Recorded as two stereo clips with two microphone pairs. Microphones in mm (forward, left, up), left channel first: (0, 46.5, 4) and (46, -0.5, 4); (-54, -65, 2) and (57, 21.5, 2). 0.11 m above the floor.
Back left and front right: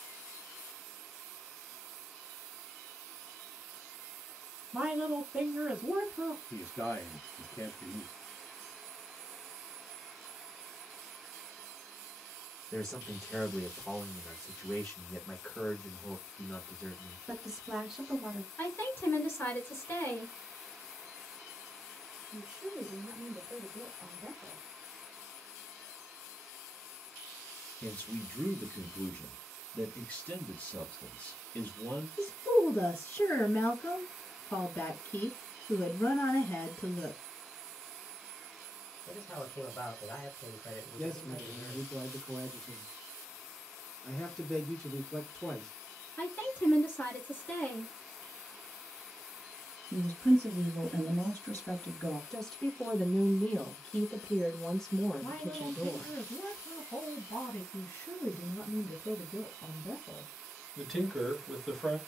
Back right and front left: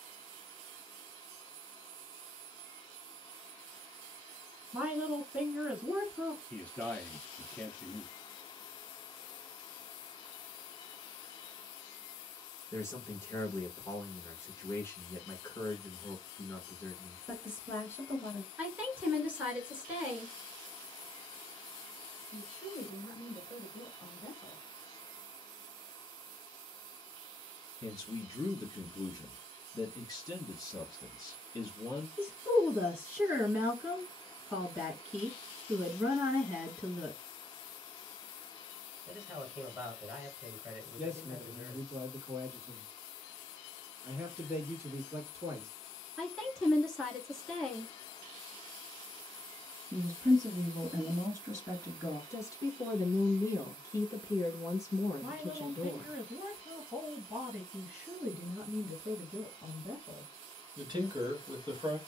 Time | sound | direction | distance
4.7 | a woman speaking | 25° right | 1.1 m
6.5 | a man speaking | 140° left | 1.5 m
12.7 | a man speaking | 155° right | 1.2 m
17.3 | a woman speaking | 110° right | 1.1 m
18.6 | a woman speaking | 110° left | 1.5 m
22.3 | a woman speaking | 75° right | 1.6 m
27.8 | a man speaking | straight behind | 2 m
32.2 | a woman speaking | 110° left | 2 m
39.1 | a man speaking | 115° left | 1.9 m
41.0 | a man speaking | 80° left | 1.7 m
46.2 | a woman speaking | 130° left | 1.2 m
49.9 | a woman speaking | 90° left | 1.7 m
52.3 | a woman speaking | 155° right | 1.1 m
55.2 | a woman speaking | 115° left | 1.9 m
57.7 | a woman speaking | 110° left | 2 m
60.8 | a man speaking | 50° left | 1.3 m